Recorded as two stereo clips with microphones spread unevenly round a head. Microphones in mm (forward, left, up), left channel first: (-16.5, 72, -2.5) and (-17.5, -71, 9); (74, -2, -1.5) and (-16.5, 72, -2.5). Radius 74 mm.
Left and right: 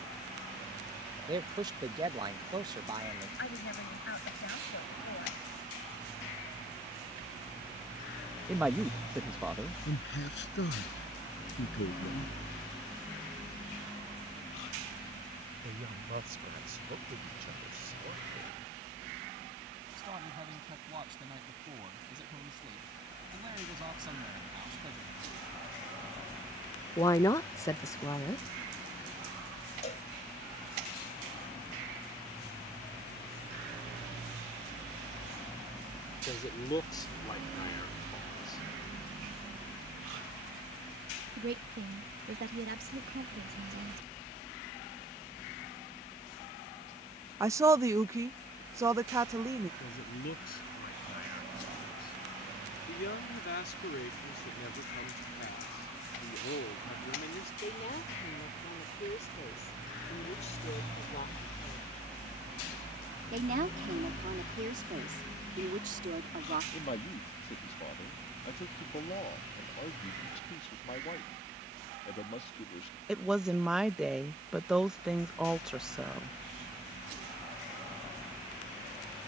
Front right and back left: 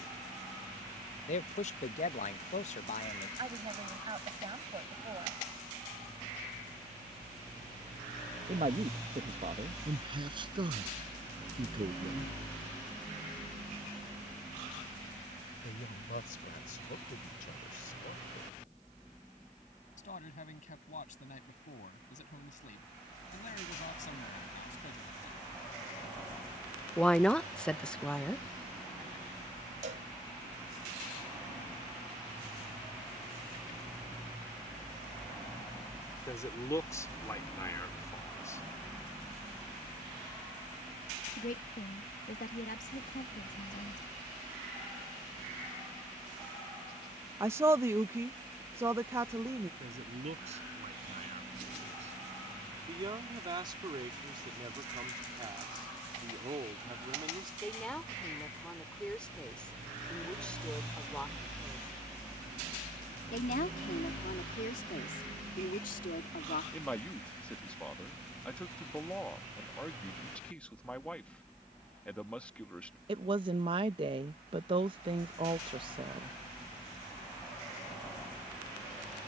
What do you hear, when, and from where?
1.3 s a man speaking: 25° right
3.4 s a woman speaking: 90° left
8.5 s a man speaking: 175° right
9.8 s a man speaking: 95° left
15.6 s a woman speaking: 50° right
20.0 s a man speaking: 30° right
27.0 s a woman speaking: 40° left
29.8 s a cowbell: 130° left
36.3 s a man speaking: 25° left
41.4 s a woman speaking: 65° right
47.4 s a woman speaking: 155° right
49.8 s a man speaking: 115° left
52.9 s a man speaking: 90° left
57.6 s a woman speaking: 40° left
63.3 s a woman speaking: 50° right
66.7 s a man speaking: 40° left
73.1 s a woman speaking: straight behind